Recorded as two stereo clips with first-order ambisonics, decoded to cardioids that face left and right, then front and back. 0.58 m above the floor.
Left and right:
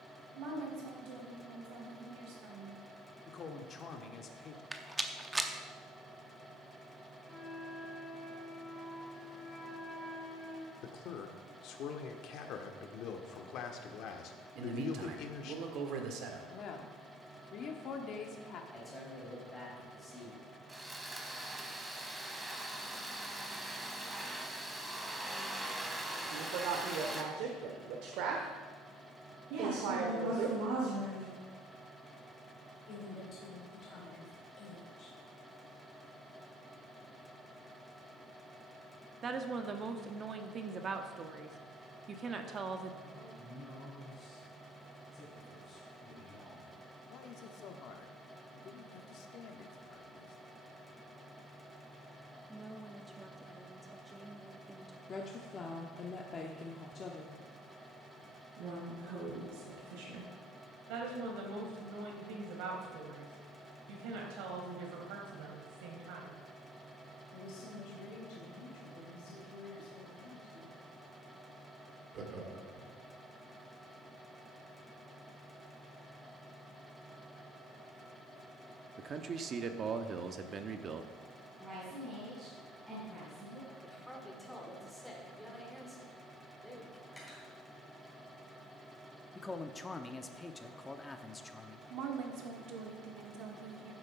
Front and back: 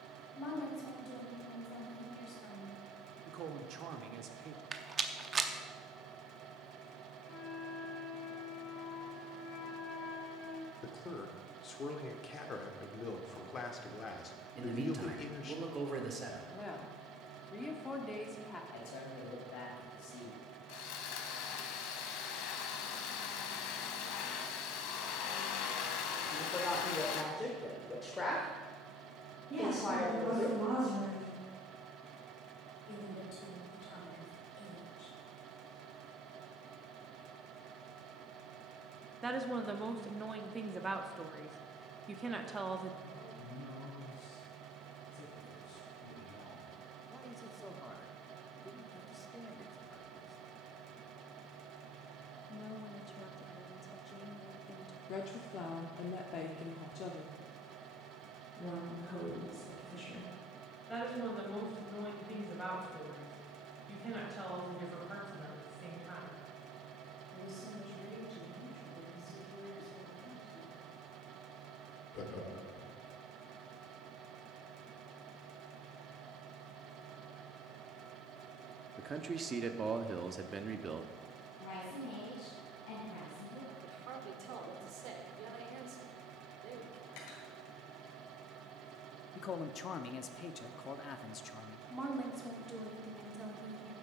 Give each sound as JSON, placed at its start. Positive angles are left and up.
{"t": 0.3, "sound": "a woman speaking", "azimuth_deg": -55, "distance_m": 4.0}
{"t": 3.2, "sound": "a man speaking", "azimuth_deg": 145, "distance_m": 1.2}
{"t": 4.7, "sound": "a rattle", "azimuth_deg": -155, "distance_m": 0.7}
{"t": 7.2, "sound": "a flute", "azimuth_deg": -5, "distance_m": 5.0}
{"t": 10.8, "sound": "a man speaking", "azimuth_deg": 55, "distance_m": 1.3}
{"t": 14.6, "sound": "a man speaking", "azimuth_deg": -115, "distance_m": 1.5}
{"t": 16.5, "sound": "a woman speaking", "azimuth_deg": 65, "distance_m": 1.3}
{"t": 18.7, "sound": "a man speaking", "azimuth_deg": 5, "distance_m": 3.5}
{"t": 20.7, "sound": "sawing", "azimuth_deg": -5, "distance_m": 1.1}
{"t": 26.2, "sound": "a woman speaking", "azimuth_deg": -70, "distance_m": 1.4}
{"t": 29.5, "sound": "a woman speaking", "azimuth_deg": -105, "distance_m": 4.5}
{"t": 32.9, "sound": "a woman speaking", "azimuth_deg": 30, "distance_m": 3.5}
{"t": 39.2, "sound": "a woman speaking", "azimuth_deg": -120, "distance_m": 0.9}
{"t": 43.0, "sound": "a man speaking", "azimuth_deg": 10, "distance_m": 3.0}
{"t": 47.1, "sound": "a man speaking", "azimuth_deg": 85, "distance_m": 1.1}
{"t": 52.5, "sound": "a woman speaking", "azimuth_deg": -20, "distance_m": 0.7}
{"t": 55.1, "sound": "a woman speaking", "azimuth_deg": 30, "distance_m": 0.9}
{"t": 58.6, "sound": "a woman speaking", "azimuth_deg": -85, "distance_m": 6.5}
{"t": 60.9, "sound": "a woman speaking", "azimuth_deg": -90, "distance_m": 2.5}
{"t": 67.3, "sound": "a woman speaking", "azimuth_deg": 65, "distance_m": 3.5}
{"t": 72.1, "sound": "laughter", "azimuth_deg": -40, "distance_m": 2.0}
{"t": 79.0, "sound": "a man speaking", "azimuth_deg": -125, "distance_m": 0.7}
{"t": 81.6, "sound": "a woman speaking", "azimuth_deg": -5, "distance_m": 5.0}
{"t": 83.7, "sound": "a man speaking", "azimuth_deg": 180, "distance_m": 2.0}
{"t": 87.1, "sound": "cutlery clinking", "azimuth_deg": 5, "distance_m": 2.5}
{"t": 89.3, "sound": "a man speaking", "azimuth_deg": 20, "distance_m": 0.7}
{"t": 91.9, "sound": "a woman speaking", "azimuth_deg": -100, "distance_m": 1.7}